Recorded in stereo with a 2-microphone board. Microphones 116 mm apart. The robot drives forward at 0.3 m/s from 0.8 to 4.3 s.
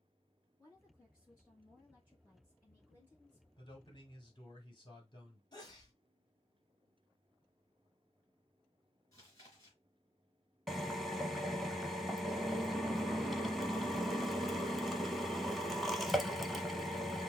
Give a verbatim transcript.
One of the clerks switched on more electric lights, and they glinted and sparkled. But opening his door, he saw Don.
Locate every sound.
0.6 s a woman speaking: 15° left (ahead or behind), 4 m; by 3.5 s 20° left (ahead or behind), 3 m
3.6 s a man speaking: 45° left (ahead or behind), 1.6 m
5.5 s a sneeze: 40° left (ahead or behind), 1.3 m
9.1 s chewing: 30° left (ahead or behind), 3 m
10.7 s a drill: centre (ahead or behind), 0.7 m